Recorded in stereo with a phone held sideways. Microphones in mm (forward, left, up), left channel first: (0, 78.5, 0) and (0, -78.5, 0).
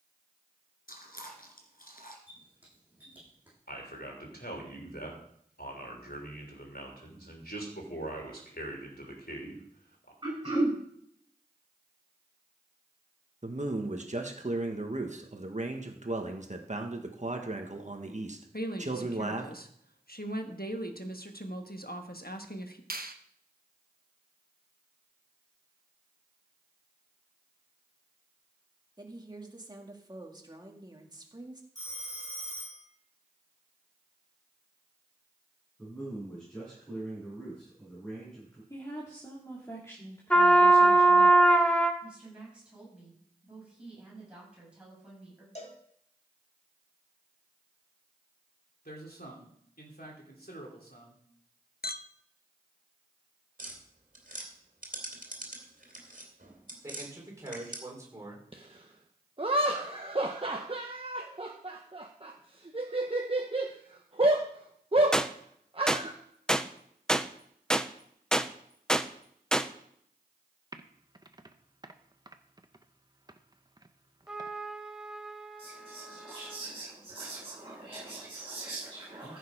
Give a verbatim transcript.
I forgot to tell you that on our journey into the mountains, and just before I was carried into the cave, The moon was just clearing the roofs of the range of dwellings that bounded the quadrangle on the east. Failing Children laughed. She went daily to Mister Tumulty's office asking if he... Then he hears the sound of foes drawing near and springs... The moon was just clearing the roofs of the range of... We had some affectionate conversation. Mister Max told me. Both he and the doctor telephoned me earlier. There's a sum. In fact, a considerable sum. They entered the carriage once more.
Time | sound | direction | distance
0.9 | chewing | 70° left (ahead or behind) | 2.5 m
2.3 | a squeak | 10° right (ahead or behind) | 8.5 m
3.7 | a man speaking | 85° left | 3.5 m
10.2 | throat clearing | 30° right (ahead or behind) | 5 m
13.4 | a man speaking | 50° right (ahead or behind) | 1.4 m
18.5 | a woman speaking | 75° left (ahead or behind) | 1.3 m
22.9 | a finger snap | 70° right (ahead or behind) | 0.9 m
29.0 | a woman speaking | 25° right (ahead or behind) | 1.9 m
31.8 | a phone ringing | 45° left (ahead or behind) | 3 m
35.8 | a man speaking | 5° left (ahead or behind) | 8 m
38.7 | a woman speaking | 20° left (ahead or behind) | 2 m
40.3 | a trumpet | 10° left (ahead or behind) | 1.2 m
42.0 | a woman speaking | 5° right (ahead or behind) | 8 m
45.5 | a cowbell | 45° left (ahead or behind) | 2.5 m
48.9 | a man speaking | 80° left | 3 m
51.8 | a clink | 75° left (ahead or behind) | 0.6 m
53.6 | tapping | 60° right (ahead or behind) | 3 m
56.8 | a man speaking | 20° right (ahead or behind) | 4 m
58.5 | laughter | 35° right (ahead or behind) | 0.9 m
65.1 | a gunshot | 5° left (ahead or behind) | 0.5 m
70.7 | typing on a keyboard | 25° right (ahead or behind) | 0.8 m
74.3 | a trumpet | 5° right (ahead or behind) | 1.4 m
75.6 | whispering | 20° right (ahead or behind) | 6 m